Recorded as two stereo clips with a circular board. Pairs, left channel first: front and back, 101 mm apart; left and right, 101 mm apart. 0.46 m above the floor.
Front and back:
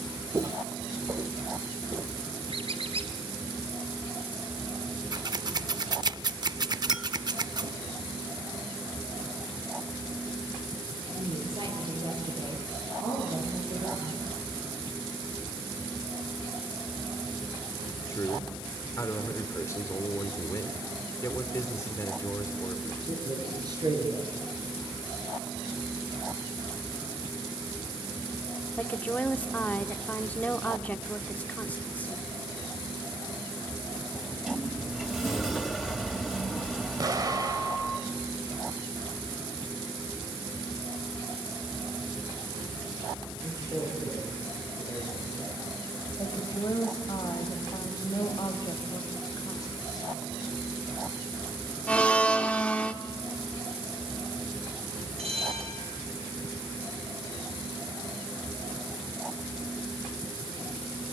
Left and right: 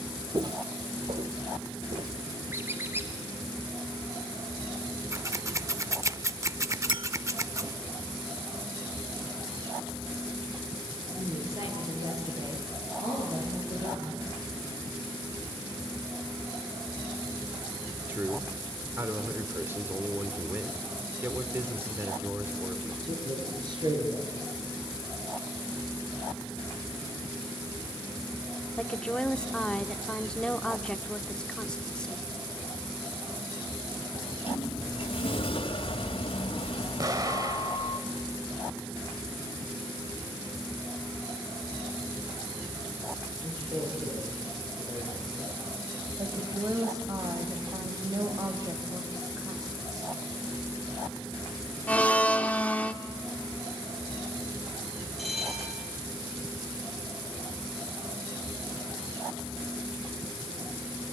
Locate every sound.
0.3 s footsteps: 130° right, 0.7 m; by 2.2 s 115° right, 2.5 m
2.5 s a squeak: 160° right, 2.5 m
5.1 s scissors: 145° right, 0.5 m
6.9 s a clink: 100° right, 1.0 m
11.2 s a woman speaking: 145° right, 8.5 m
18.1 s a man speaking: 40° right, 1.5 m
23.0 s a man speaking: 135° right, 9 m
28.8 s a woman speaking: 25° left, 0.8 m
34.1 s a sliding door: 95° left, 2 m
37.0 s an explosion: 140° right, 1.9 m
43.4 s a man speaking: 125° right, 9.5 m
46.2 s a woman speaking: 45° right, 2.5 m
51.9 s a blender: 50° left, 0.9 m
55.2 s a bell: straight behind, 6.5 m